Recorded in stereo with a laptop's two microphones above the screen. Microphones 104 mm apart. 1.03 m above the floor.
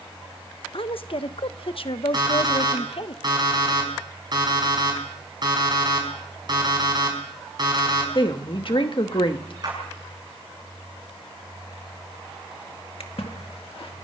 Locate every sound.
0.7 s a woman speaking: 60° left (ahead or behind), 0.9 m
2.1 s an alarm clock: 45° right (ahead or behind), 5 m
8.2 s a woman speaking: 55° left (ahead or behind), 1.3 m
9.6 s a clap: 45° right (ahead or behind), 8.5 m
13.0 s a splash: 65° left (ahead or behind), 2 m